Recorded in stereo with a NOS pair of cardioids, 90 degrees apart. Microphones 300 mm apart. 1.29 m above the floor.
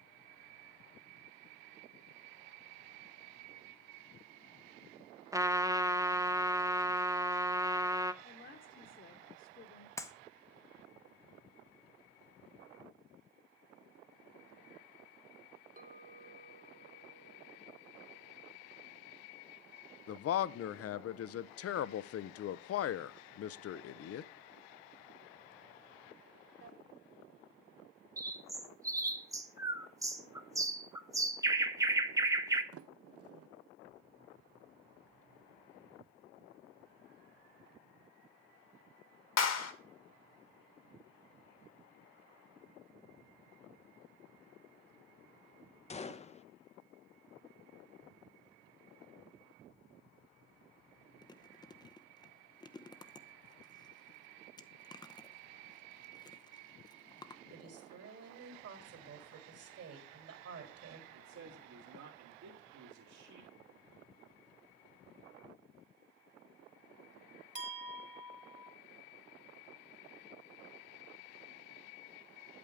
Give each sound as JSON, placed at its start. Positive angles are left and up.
{"t": 5.3, "sound": "a trumpet", "azimuth_deg": -10, "distance_m": 0.7}
{"t": 8.2, "sound": "a woman speaking", "azimuth_deg": 40, "distance_m": 1.3}
{"t": 10.0, "sound": "a clap", "azimuth_deg": 10, "distance_m": 0.9}
{"t": 15.8, "sound": "a clink", "azimuth_deg": -25, "distance_m": 0.9}
{"t": 20.1, "sound": "a man speaking", "azimuth_deg": 50, "distance_m": 0.6}
{"t": 26.6, "sound": "a drawer", "azimuth_deg": -50, "distance_m": 2.5}
{"t": 28.2, "sound": "a bird", "azimuth_deg": -10, "distance_m": 0.9}
{"t": 32.7, "sound": "a sliding door", "azimuth_deg": -55, "distance_m": 0.5}
{"t": 39.4, "sound": "a clap", "azimuth_deg": 60, "distance_m": 1.7}
{"t": 45.9, "sound": "a gunshot", "azimuth_deg": 20, "distance_m": 0.7}
{"t": 51.2, "sound": "chewing", "azimuth_deg": 15, "distance_m": 0.7}
{"t": 57.5, "sound": "a woman speaking", "azimuth_deg": -55, "distance_m": 3.0}
{"t": 61.1, "sound": "a man speaking", "azimuth_deg": -60, "distance_m": 2.0}
{"t": 67.5, "sound": "a clink", "azimuth_deg": -25, "distance_m": 1.9}